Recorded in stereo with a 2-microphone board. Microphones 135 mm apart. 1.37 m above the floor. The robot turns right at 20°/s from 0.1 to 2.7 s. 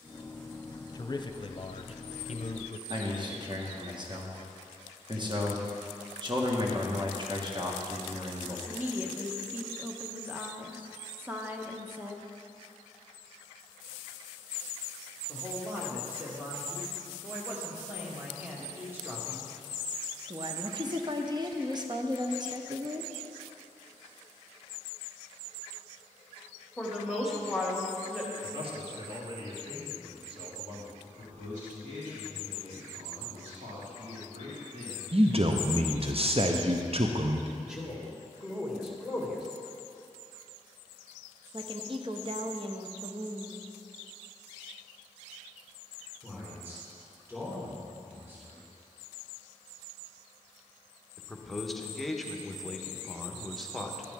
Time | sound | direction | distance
0.9 | a man speaking | 30° left | 0.6 m
2.9 | a man speaking | 35° right (ahead or behind) | 1.4 m
8.7 | a woman speaking | 15° right (ahead or behind) | 0.9 m
15.3 | a man speaking | 15° right (ahead or behind) | 2 m
20.3 | a woman speaking | 30° right (ahead or behind) | 0.9 m
26.8 | a woman speaking | centre (ahead or behind) | 2 m
28.4 | a man speaking | 40° right (ahead or behind) | 1.9 m
31.0 | a man speaking | 65° right (ahead or behind) | 4 m
35.1 | a man speaking | 45° right (ahead or behind) | 0.6 m
37.6 | a man speaking | 5° right (ahead or behind) | 2.0 m
41.5 | a woman speaking | 40° right (ahead or behind) | 0.8 m
46.2 | a man speaking | 20° right (ahead or behind) | 3.5 m
51.2 | a man speaking | centre (ahead or behind) | 1.0 m